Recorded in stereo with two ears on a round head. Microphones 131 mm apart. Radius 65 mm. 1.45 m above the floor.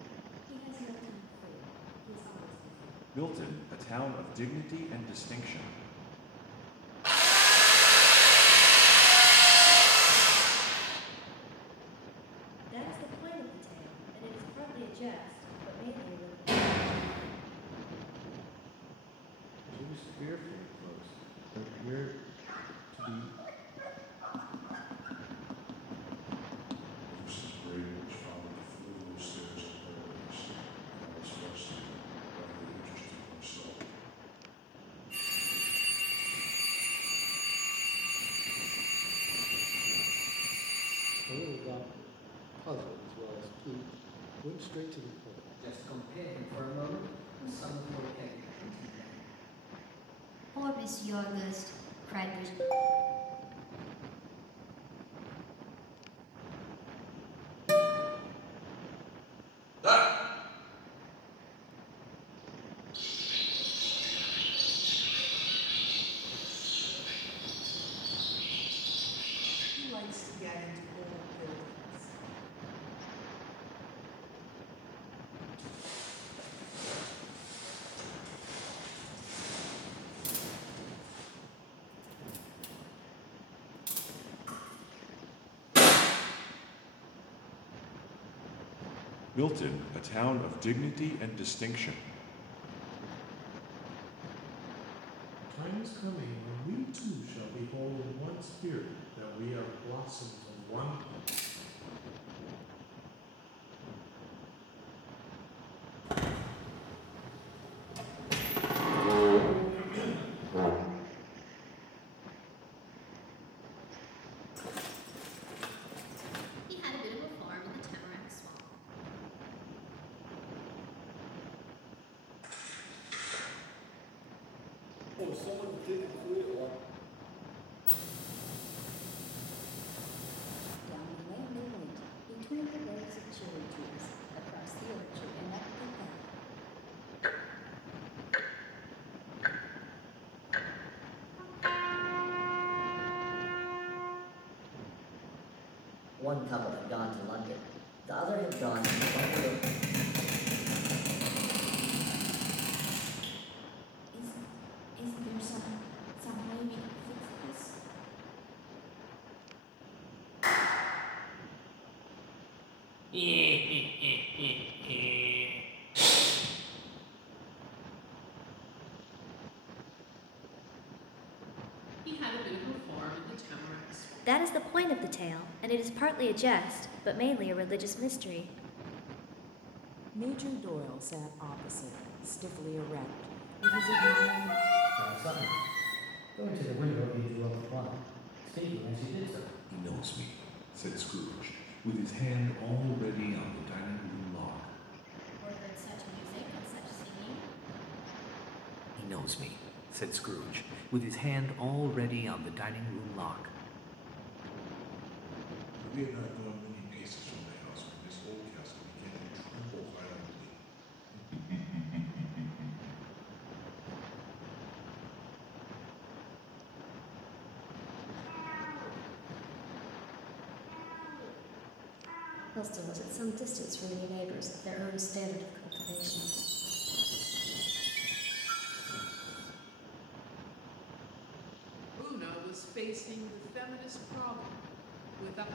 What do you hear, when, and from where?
0.5 s a woman speaking: 70° right (ahead or behind), 0.9 m
3.1 s a man speaking: 20° left (ahead or behind), 0.7 m
7.0 s a drill: 15° right (ahead or behind), 0.6 m
12.7 s a woman speaking: 50° left (ahead or behind), 1.9 m
16.5 s a door slam: 75° right (ahead or behind), 4.5 m
19.7 s a man speaking: 55° right (ahead or behind), 0.6 m
22.4 s a squeak: 55° right (ahead or behind), 1.3 m
24.3 s tapping: 40° right (ahead or behind), 0.5 m
27.1 s a man speaking: 30° right (ahead or behind), 4.5 m
33.8 s a drawer: 20° left (ahead or behind), 0.7 m
35.1 s a phone ringing: 50° right (ahead or behind), 4.5 m
41.3 s a man speaking: 35° right (ahead or behind), 1.1 m
45.6 s a man speaking: 70° right (ahead or behind), 4 m
50.5 s a woman speaking: 20° right (ahead or behind), 1.8 m
52.6 s a ringtone: 20° left (ahead or behind), 0.7 m
57.7 s a guitar: 25° right (ahead or behind), 1.1 m
59.8 s a shout: 55° right (ahead or behind), 5 m
62.9 s a bird: 30° right (ahead or behind), 5 m
69.8 s a woman speaking: 55° right (ahead or behind), 2 m
75.6 s footsteps: 50° right (ahead or behind), 3 m; by 81.2 s 40° right (ahead or behind), 6 m
80.2 s a camera shutter: 30° right (ahead or behind), 1.0 m
84.5 s crushing: 60° right (ahead or behind), 4.5 m
89.3 s a man speaking: 45° left (ahead or behind), 0.5 m
95.4 s a man speaking: 65° right (ahead or behind), 1.1 m
101.3 s a camera shutter: 45° right (ahead or behind), 1.5 m
106.0 s a door slam: 30° right (ahead or behind), 1.0 m
109.7 s a cough: 45° right (ahead or behind), 3 m
114.6 s a rattle: centre (ahead or behind), 0.8 m
116.7 s a woman speaking: 85° right, 1.6 m
122.4 s tearing paper: 40° right (ahead or behind), 4 m
125.2 s a microwave: 45° right (ahead or behind), 1.1 m
127.9 s a hiss: 30° left (ahead or behind), 0.6 m
130.9 s a woman speaking: 30° left (ahead or behind), 1.2 m
137.2 s ticking: 25° left (ahead or behind), 0.5 m
141.4 s a trumpet: centre (ahead or behind), 2 m
146.2 s a man speaking: 45° right (ahead or behind), 2.5 m
148.5 s a zipper: 80° right, 1.8 m
154.1 s a woman speaking: 35° left (ahead or behind), 1.1 m
160.4 s a clap: 75° left (ahead or behind), 0.9 m
163.1 s laughter: 35° right (ahead or behind), 0.7 m
165.9 s breathing: 75° right (ahead or behind), 1.0 m
172.1 s a woman speaking: 75° right (ahead or behind), 3 m
174.3 s a woman speaking: 65° left (ahead or behind), 0.5 m
180.1 s a woman speaking: 15° right (ahead or behind), 0.7 m
183.6 s a violin: 45° left (ahead or behind), 1.1 m
185.0 s a man speaking: 80° right, 1.6 m
189.7 s a man speaking: 35° left (ahead or behind), 1.3 m
195.4 s a woman speaking: 45° left (ahead or behind), 2 m
199.0 s a man speaking: 15° right (ahead or behind), 0.6 m
205.8 s a man speaking: 85° right, 2 m
211.3 s laughter: 60° right (ahead or behind), 2 m
218.1 s a cat meowing: 65° right (ahead or behind), 5 m
222.6 s a woman speaking: 25° right (ahead or behind), 1.0 m
225.7 s a chime: 40° right (ahead or behind), 0.8 m
232.0 s a woman speaking: 75° right (ahead or behind), 1.2 m